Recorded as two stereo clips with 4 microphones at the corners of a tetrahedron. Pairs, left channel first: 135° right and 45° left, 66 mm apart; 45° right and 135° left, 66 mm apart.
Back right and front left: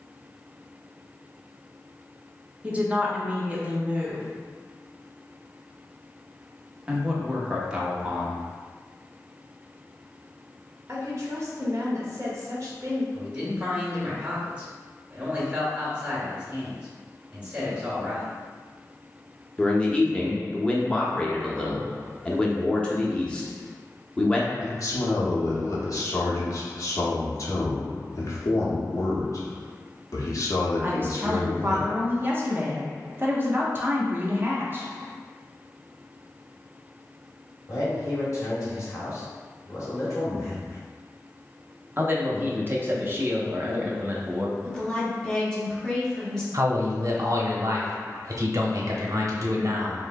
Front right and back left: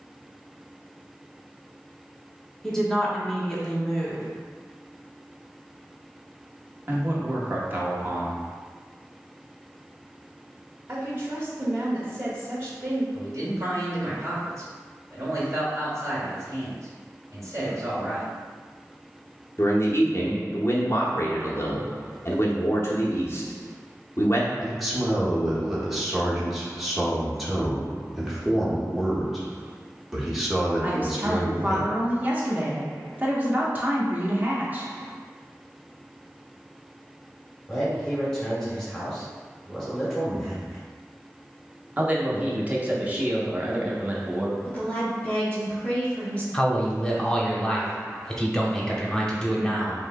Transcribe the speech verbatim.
He did not immediately move. And what work art thou upon? I could trust the man that said such things. Well, he didn't pry into my pockets, but only felt outside of his hands, and said it was all right. During the evening, the wind moderated a little, and went more to the east. We went... Dick smiled a little at the sergeant's solemn tone and formal words, but he saw that he was, was telling your father only yesterday that it was about time for you to hatch. When he returned to his house, he was a literal madman. How then will he who takes up a shield or other implement of war? But the lad begged and prayed for his... How will you live all your life if you don't make up your mind to do it now?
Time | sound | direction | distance
2.6 | a woman speaking | 25° left | 0.9 m
6.9 | a man speaking | 110° left | 0.9 m
10.9 | a woman speaking | 85° left | 1.4 m
13.1 | a man speaking | 110° left | 1.9 m
19.6 | a man speaking | 65° right | 0.9 m
24.6 | a man speaking | 135° right | 1.0 m
30.8 | a woman speaking | 85° left | 1.0 m
37.7 | a man speaking | 125° right | 1.8 m
42.0 | a man speaking | 85° left | 0.8 m
44.6 | a woman speaking | 70° right | 1.1 m
46.5 | a man speaking | 30° left | 0.9 m